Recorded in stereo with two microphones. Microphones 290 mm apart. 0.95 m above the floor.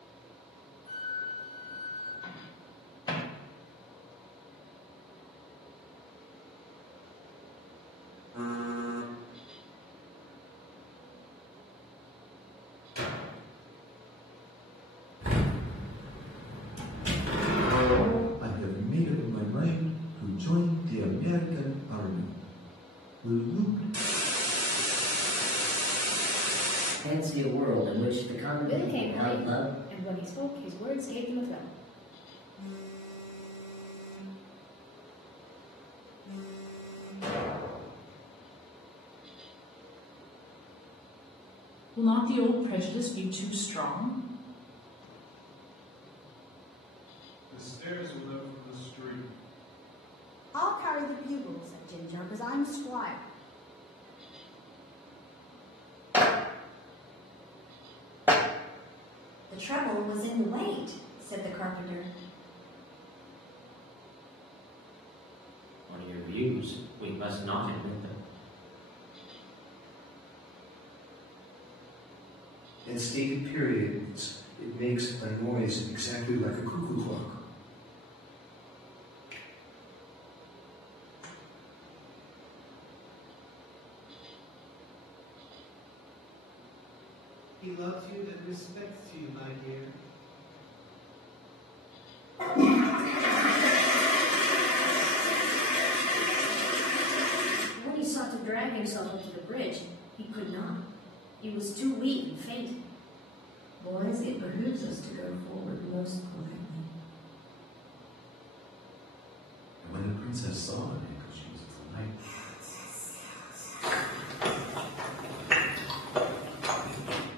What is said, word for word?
Joined the American Army. Will you? Fancy a world in which the convict became out love. And when he spoke, his words gave them a flow. Will not the old prejudice be too strong? The stairs will up from the street. I'll carry the bugles, said Ginger, because I'm squire. The trouble was in the weight, said the carpenter. On your views, we must not admit them. In stated periods, it makes a noise exactly like a cuckoo clock. He loves you and respects you, my dear. When he sought to drag himself up to the bridge, he could not. He was too weak and faint. Boys, it behooves us to go forward most politely. And when the princess saw it, because she was polite,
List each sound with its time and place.
0.8 s a flute: 20° left (ahead or behind), 1.1 m
2.2 s a microwave: 15° left (ahead or behind), 0.5 m
8.3 s typing on a keyboard: 85° right, 1.0 m
12.9 s a gunshot: 50° left (ahead or behind), 1.9 m
15.2 s a door slam: 50° right (ahead or behind), 1.0 m
18.4 s a man speaking: 65° right (ahead or behind), 1.1 m
23.9 s a hiss: 60° right (ahead or behind), 0.8 m
27.0 s a man speaking: 45° right (ahead or behind), 1.0 m
28.6 s a woman speaking: 25° left (ahead or behind), 0.6 m
32.6 s a phone buzzing: 70° left (ahead or behind), 1.9 m
37.2 s an explosion: 25° left (ahead or behind), 1.0 m
42.0 s a woman speaking: 20° left (ahead or behind), 0.6 m
47.5 s a man speaking: 65° left (ahead or behind), 2.0 m
50.5 s a woman speaking: 10° left (ahead or behind), 0.5 m
56.1 s a clap: 5° right (ahead or behind), 0.5 m
59.5 s a woman speaking: 15° right (ahead or behind), 1.0 m
65.9 s a man speaking: 50° right (ahead or behind), 0.7 m
72.8 s a man speaking: 50° left (ahead or behind), 1.6 m
79.3 s a finger snap: 40° right (ahead or behind), 0.8 m
81.2 s chopping: 65° left (ahead or behind), 1.0 m
87.6 s a man speaking: 40° left (ahead or behind), 1.8 m
92.4 s a toilet flushing: 25° left (ahead or behind), 1.0 m
97.8 s a woman speaking: 50° left (ahead or behind), 0.9 m
103.8 s a woman speaking: 55° left (ahead or behind), 1.1 m
109.8 s a man speaking: 55° left (ahead or behind), 1.6 m
112.2 s whispering: 25° left (ahead or behind), 1.3 m
113.8 s chewing: centre (ahead or behind), 0.7 m